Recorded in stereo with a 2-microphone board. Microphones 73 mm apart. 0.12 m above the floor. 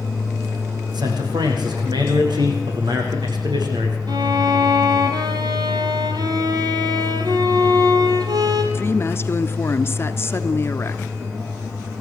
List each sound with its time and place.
0.9 s a man speaking: 80° right, 7 m
4.1 s a violin: 70° right (ahead or behind), 4 m
8.7 s a woman speaking: 35° left (ahead or behind), 1.4 m